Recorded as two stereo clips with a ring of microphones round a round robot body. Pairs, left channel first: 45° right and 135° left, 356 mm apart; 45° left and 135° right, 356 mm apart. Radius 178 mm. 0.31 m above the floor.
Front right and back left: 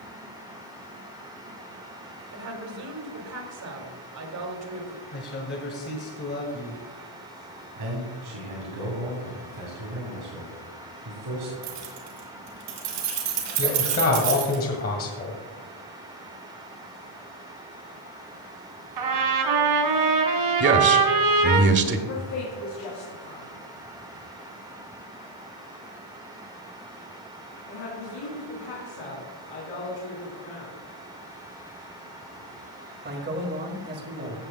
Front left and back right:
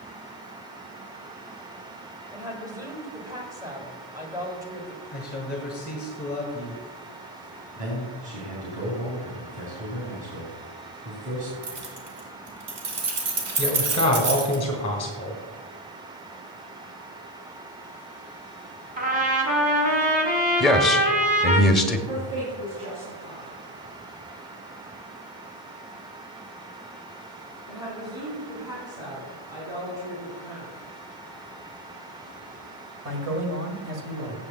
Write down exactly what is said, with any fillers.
And had resumed the pack saddle, idolatry of the I shall never cease to love you. Then she had to go home and confess to her mistress. First, yet with God, all things are possible. Yes, and he is to. Her faith was justified. And had resumed the pack saddle, idolatry of the crown. By going on as below.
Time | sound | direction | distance
2.3 | a woman speaking | 150° left | 1.9 m
5.1 | a man speaking | 10° right | 1.9 m
7.8 | a man speaking | 160° left | 2.5 m
11.6 | keys jangling | straight behind | 2.5 m
13.6 | a man speaking | 20° right | 1.7 m
19.0 | a trumpet | 160° left | 2 m
20.6 | a man speaking | 135° left | 0.9 m
22.1 | a woman speaking | 60° right | 2.5 m
27.7 | a woman speaking | 55° right | 3 m
33.0 | a man speaking | 175° right | 2 m